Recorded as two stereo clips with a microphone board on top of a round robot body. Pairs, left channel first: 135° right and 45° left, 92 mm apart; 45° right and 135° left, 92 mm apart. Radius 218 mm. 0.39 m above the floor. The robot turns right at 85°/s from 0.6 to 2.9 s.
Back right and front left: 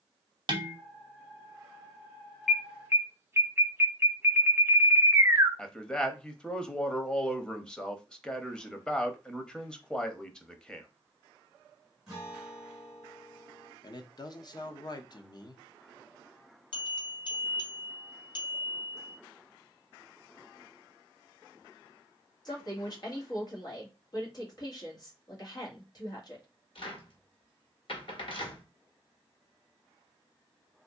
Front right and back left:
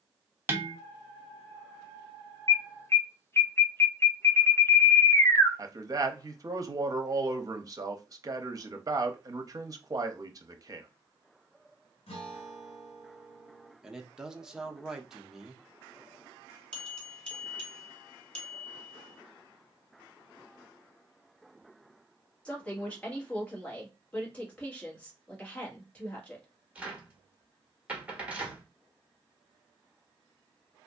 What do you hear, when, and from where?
0.5 s dishes clattering: 70° left, 1.1 m; by 0.7 s 85° left, 1.1 m
2.5 s an alarm: 40° right, 0.9 m; by 5.5 s straight ahead, 0.9 m
5.6 s a man speaking: 145° left, 1.0 m
12.1 s a guitar: 40° right, 1.0 m
13.8 s a man speaking: 145° right, 0.9 m
16.7 s a bell: 120° right, 2.5 m
22.4 s a woman speaking: 115° right, 1.9 m
26.8 s a cupboard door: 150° right, 1.5 m